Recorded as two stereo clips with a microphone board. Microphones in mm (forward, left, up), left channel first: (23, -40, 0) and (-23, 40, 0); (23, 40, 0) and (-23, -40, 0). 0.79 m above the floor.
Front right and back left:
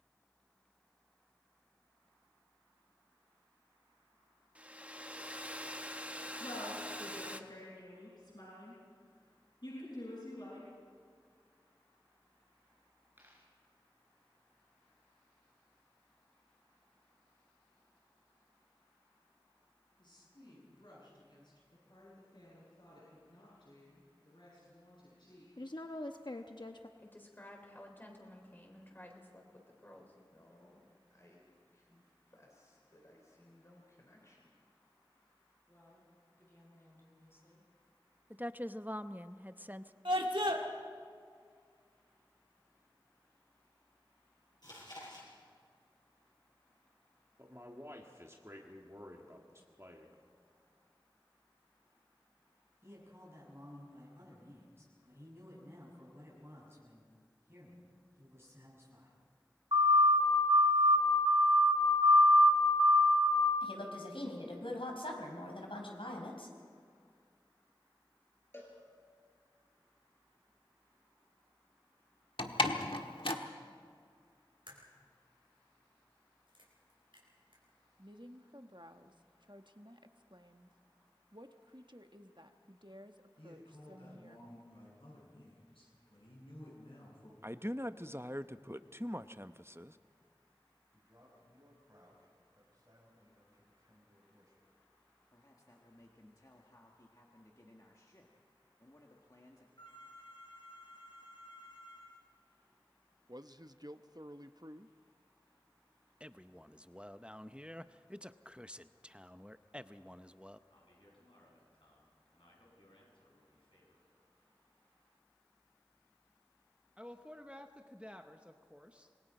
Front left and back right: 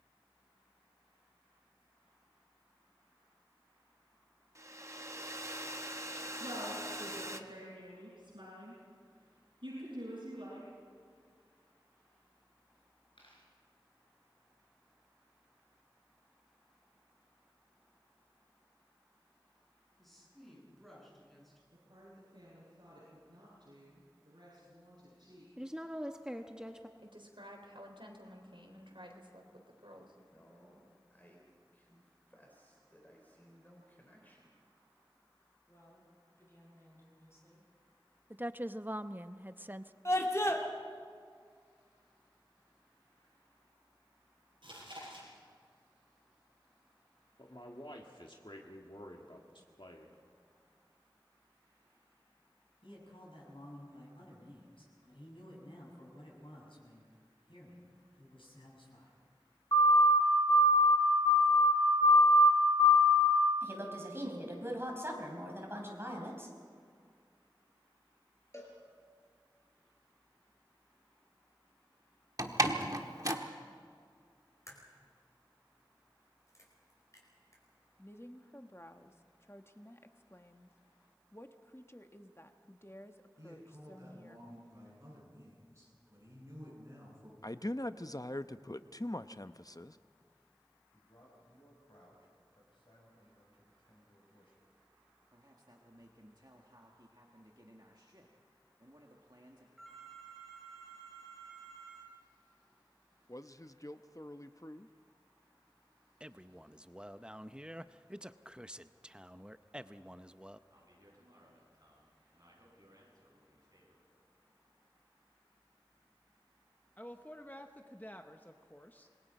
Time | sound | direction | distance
4.5 | a hair dryer | 170° right | 0.9 m
6.4 | a woman speaking | 100° right | 8.5 m
13.2 | a dropped coin | 50° left | 4.5 m
20.0 | a woman speaking | 30° right | 9.5 m
21.7 | a woman speaking | 90° right | 9.5 m
25.6 | a woman speaking | 40° right | 0.8 m
27.0 | a woman speaking | 130° right | 3.5 m
30.3 | a man speaking | 10° right | 3.5 m
35.7 | a woman speaking | straight ahead | 9.5 m
38.3 | a woman speaking | straight behind | 0.6 m
40.0 | a scream | 115° left | 2 m
44.6 | chewing | 100° right | 6.5 m
47.4 | a man speaking | 65° left | 1.7 m
52.8 | a man speaking | 60° left | 7 m
59.7 | a siren | 95° left | 2.5 m
63.6 | a woman speaking | 60° right | 4 m
68.5 | a cowbell | straight ahead | 4 m
72.4 | a door slam | 75° right | 1.3 m
74.7 | a crack | 110° left | 4.5 m
78.0 | a woman speaking | 115° left | 1.1 m
83.4 | a man speaking | 65° right | 9 m
87.4 | a man speaking | 70° left | 0.6 m
90.9 | a man speaking | 70° left | 5.5 m
95.3 | a man speaking | 100° right | 1.7 m
99.8 | a phone ringing | 35° right | 6 m
103.3 | a man speaking | 95° left | 0.6 m
106.2 | a man speaking | 175° left | 0.5 m
110.7 | a man speaking | 75° right | 7 m
117.0 | a woman speaking | 70° left | 0.9 m